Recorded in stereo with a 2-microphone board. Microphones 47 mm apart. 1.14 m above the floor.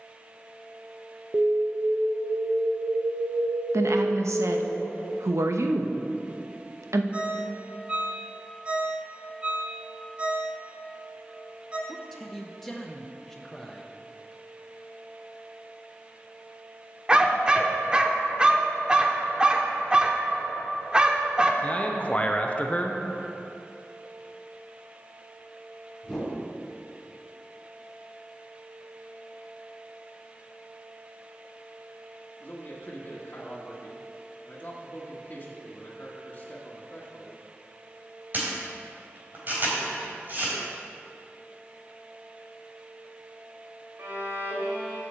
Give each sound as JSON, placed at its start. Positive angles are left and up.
{"t": 1.3, "sound": "an alarm", "side_deg": -70, "distance_m": 0.6}
{"t": 3.7, "sound": "a woman speaking", "side_deg": -90, "distance_m": 0.8}
{"t": 7.1, "sound": "a ringtone", "side_deg": -30, "distance_m": 1.1}
{"t": 11.9, "sound": "a man speaking", "side_deg": 5, "distance_m": 0.8}
{"t": 17.1, "sound": "a dog barking", "side_deg": -20, "distance_m": 0.7}
{"t": 21.6, "sound": "a man speaking", "side_deg": 30, "distance_m": 0.7}
{"t": 26.0, "sound": "a whoosh", "side_deg": 10, "distance_m": 3.0}
{"t": 32.4, "sound": "a man speaking", "side_deg": 35, "distance_m": 1.2}
{"t": 38.3, "sound": "a camera shutter", "side_deg": -45, "distance_m": 3.0}
{"t": 44.0, "sound": "a violin", "side_deg": -80, "distance_m": 2.5}